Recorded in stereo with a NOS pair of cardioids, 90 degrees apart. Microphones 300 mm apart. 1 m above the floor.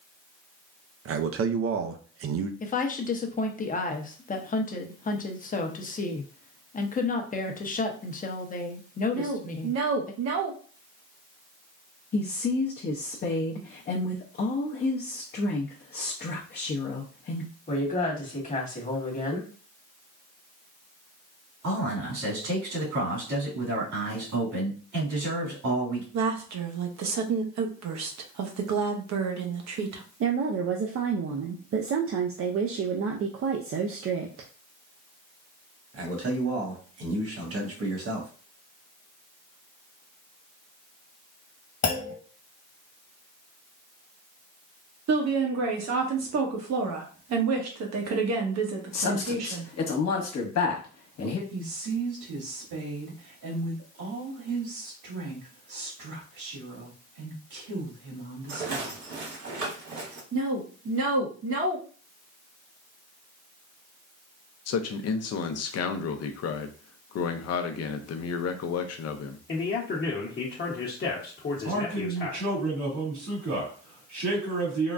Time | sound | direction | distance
1.1 | a man speaking | 50° right | 0.6 m
2.6 | a woman speaking | 30° left | 0.8 m
9.1 | a woman speaking | 65° right | 0.7 m
12.1 | a woman speaking | 35° left | 0.7 m
17.7 | a woman speaking | 25° left | 1.2 m
21.6 | a man speaking | 70° right | 2.5 m
26.1 | a woman speaking | 65° right | 0.8 m
30.2 | a woman speaking | 50° right | 0.5 m
35.9 | a man speaking | 50° right | 1.5 m
41.8 | a clunk | 40° left | 1.4 m
45.1 | a woman speaking | 65° right | 1.2 m
48.9 | a man speaking | 60° left | 1.2 m
51.5 | a woman speaking | 70° right | 2 m
58.5 | a rattle | 65° right | 2 m
60.3 | a woman speaking | 55° right | 1.8 m
64.7 | a man speaking | 60° left | 0.6 m
69.5 | a man speaking | 35° left | 1.0 m
71.7 | a man speaking | 70° right | 2.5 m